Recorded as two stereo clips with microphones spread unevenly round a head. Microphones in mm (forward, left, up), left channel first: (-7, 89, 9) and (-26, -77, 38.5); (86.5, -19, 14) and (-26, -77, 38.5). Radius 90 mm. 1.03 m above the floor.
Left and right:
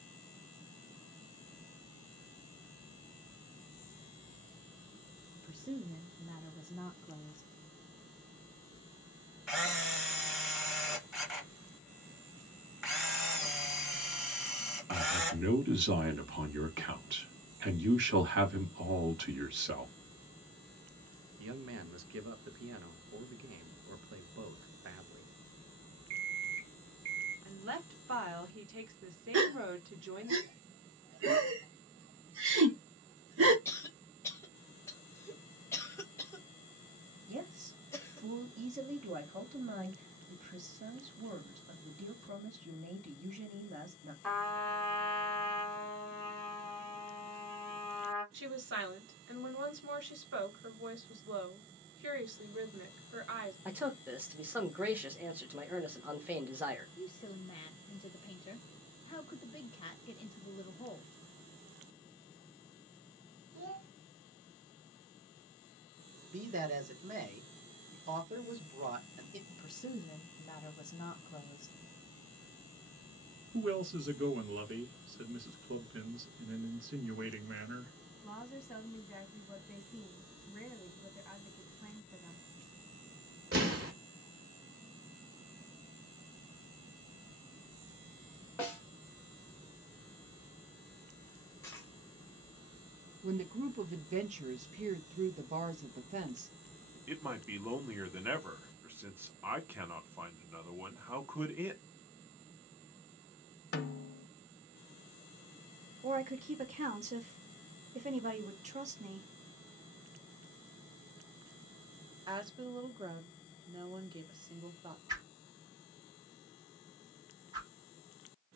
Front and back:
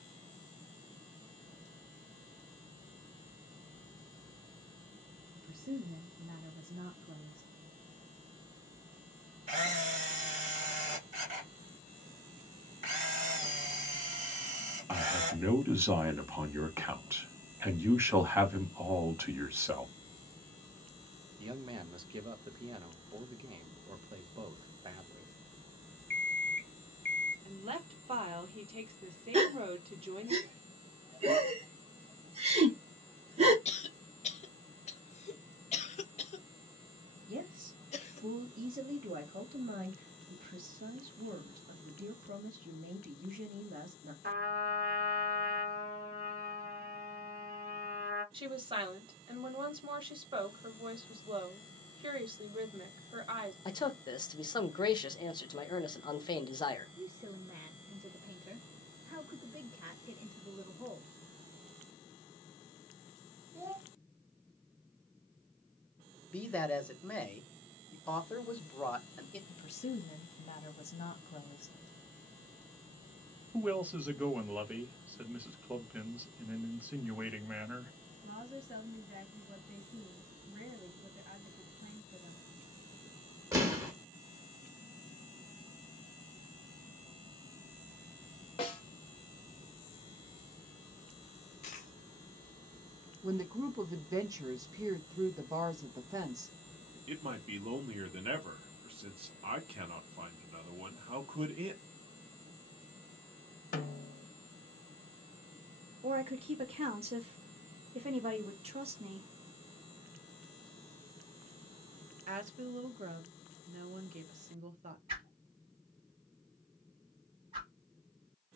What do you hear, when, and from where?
5.3 s a woman speaking: straight behind, 0.6 m
9.5 s a camera shutter: 170° left, 1.3 m
14.9 s a man speaking: 80° right, 1.1 m
21.4 s a man speaking: 95° right, 0.5 m
26.1 s an alarm clock: 55° right, 0.7 m
27.4 s a woman speaking: 105° right, 1.0 m
29.3 s a gasp: 110° right, 0.8 m
33.6 s a cough: 15° left, 0.7 m
37.3 s a woman speaking: 140° right, 1.1 m
44.2 s a trumpet: 170° left, 1.0 m
48.3 s a woman speaking: 100° right, 1.1 m
53.6 s a man speaking: 10° right, 0.7 m
57.0 s a woman speaking: 135° left, 0.7 m
63.5 s a child speaking: 80° right, 0.7 m
66.3 s a man speaking: 45° right, 0.9 m
69.5 s a woman speaking: 25° left, 0.8 m
73.5 s a man speaking: 75° right, 0.9 m
78.2 s a woman speaking: 170° left, 1.3 m
83.5 s an explosion: 95° right, 1.0 m
88.6 s a snare drum: straight ahead, 0.9 m
91.6 s a dropped coin: straight ahead, 0.9 m
93.2 s a woman speaking: 95° right, 0.5 m
97.1 s a man speaking: straight behind, 0.7 m
103.7 s a snare drum: 55° left, 0.6 m
106.0 s a woman speaking: 130° right, 0.8 m
112.3 s a woman speaking: 165° right, 0.7 m
115.1 s a whoosh: 145° right, 1.2 m